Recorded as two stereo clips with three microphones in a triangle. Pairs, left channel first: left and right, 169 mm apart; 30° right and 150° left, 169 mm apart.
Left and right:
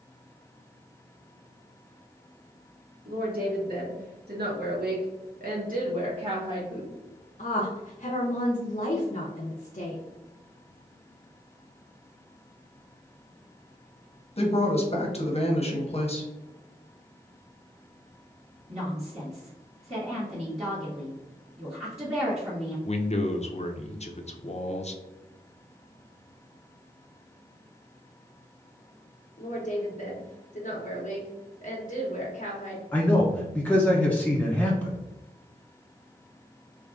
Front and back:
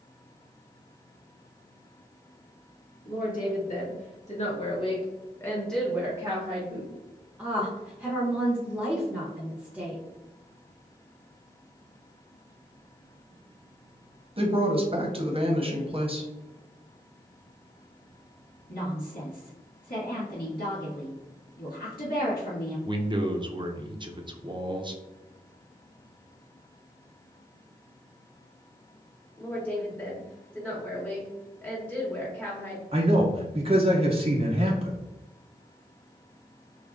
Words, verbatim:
Lord David, then, did not wear a wig, and did wear a cowhide boot. Ah, had Armand's life not been at stake. They brought us back to the vanishing place. Nonsense, said Anthony doggedly. You'll have to bear it from me. Windows were in each of its walls. Lord David, then, did not wear a wig, and did wear a cowhide. I know, because I have seen it happen.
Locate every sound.
3.0 s a woman speaking: 65° right, 1.9 m; by 6.9 s 165° right, 0.9 m
7.4 s a woman speaking: 70° left, 0.7 m
14.4 s a woman speaking: 115° left, 0.8 m
18.7 s a woman speaking: 35° right, 1.6 m
22.9 s a man speaking: 105° left, 0.5 m
29.4 s a woman speaking: 50° left, 0.9 m
32.9 s a man speaking: 165° left, 0.5 m